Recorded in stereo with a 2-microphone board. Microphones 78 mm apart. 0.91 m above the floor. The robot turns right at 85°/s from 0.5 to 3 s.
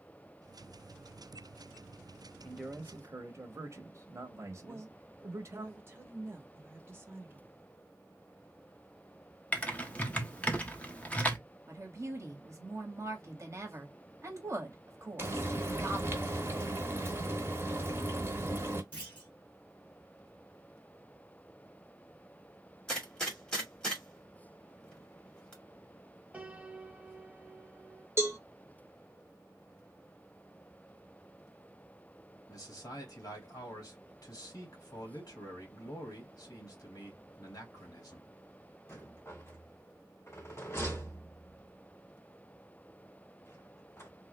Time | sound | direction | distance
2.4 | a man speaking | 170° left | 0.8 m
4.7 | a woman speaking | 30° right (ahead or behind) | 0.8 m
9.5 | typing on a keyboard | 20° left (ahead or behind) | 0.6 m
11.7 | a woman speaking | 40° right (ahead or behind) | 1.1 m
15.2 | frying | 30° right (ahead or behind) | 0.9 m
18.9 | a clunk | 20° left (ahead or behind) | 1.5 m
22.9 | a gunshot | 15° left (ahead or behind) | 1.6 m
26.3 | a piano | 20° right (ahead or behind) | 1.1 m
28.2 | a cowbell | 30° right (ahead or behind) | 0.8 m
32.5 | a man speaking | 50° left (ahead or behind) | 1.6 m
38.9 | a rattle | 35° left (ahead or behind) | 1.9 m